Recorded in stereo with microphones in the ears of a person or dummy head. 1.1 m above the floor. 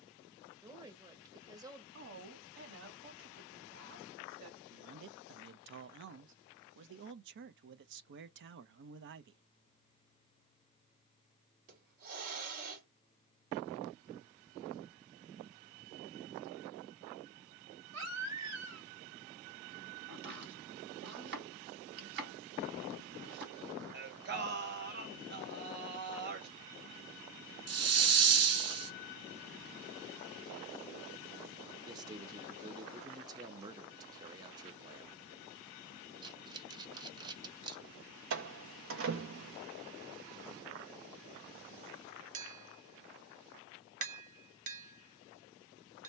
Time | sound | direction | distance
0.6 | a woman speaking | 20° right (ahead or behind) | 1.0 m
1.9 | a woman speaking | 70° right (ahead or behind) | 2.5 m
4.7 | a man speaking | 60° right (ahead or behind) | 0.6 m
11.7 | a hiss | 45° right (ahead or behind) | 1.9 m
17.9 | a baby crying | 90° right | 2.5 m
20.1 | chopping | 60° right (ahead or behind) | 2.5 m
23.9 | singing | 50° right (ahead or behind) | 1.0 m
27.7 | a hiss | 75° right (ahead or behind) | 1.4 m
31.9 | a man speaking | 25° right (ahead or behind) | 0.6 m
36.2 | breathing | 20° right (ahead or behind) | 0.7 m
38.3 | a door slam | 65° right (ahead or behind) | 1.0 m
42.3 | tapping | 45° right (ahead or behind) | 1.1 m